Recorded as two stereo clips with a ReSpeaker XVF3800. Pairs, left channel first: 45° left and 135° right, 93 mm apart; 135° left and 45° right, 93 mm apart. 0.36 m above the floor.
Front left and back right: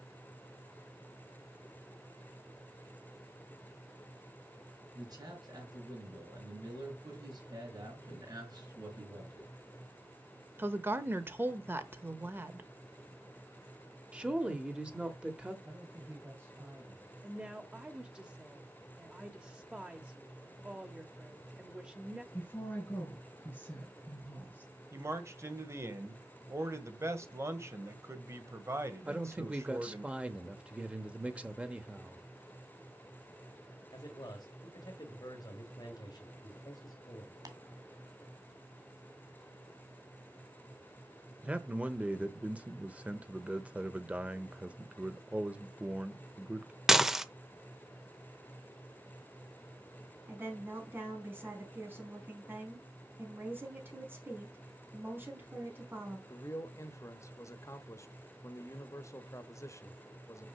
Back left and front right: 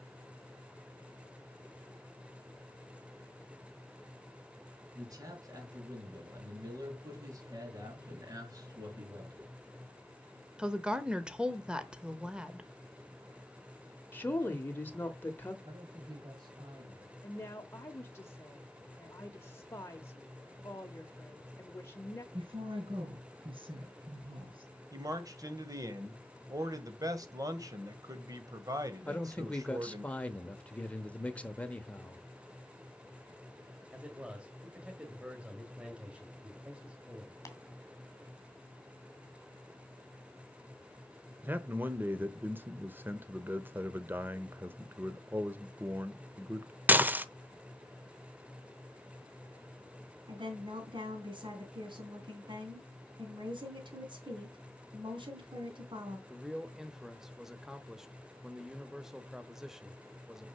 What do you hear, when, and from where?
5.0 s a man speaking: 90° right, 5 m
10.6 s a woman speaking: 110° right, 0.9 m
14.1 s a woman speaking: 165° left, 1.1 m
15.6 s a man speaking: 80° right, 2.5 m
17.2 s a woman speaking: 160° left, 0.9 m
22.3 s a woman speaking: 25° right, 5 m
24.9 s a man speaking: 80° right, 1.4 m
29.1 s a man speaking: straight behind, 0.8 m
33.9 s a man speaking: 30° left, 1.5 m
37.5 s tapping: 175° right, 1.8 m
41.4 s a man speaking: 75° right, 0.8 m
46.9 s dishes clattering: 55° right, 0.6 m
50.3 s a woman speaking: 70° right, 4 m
56.3 s a man speaking: 40° left, 1.0 m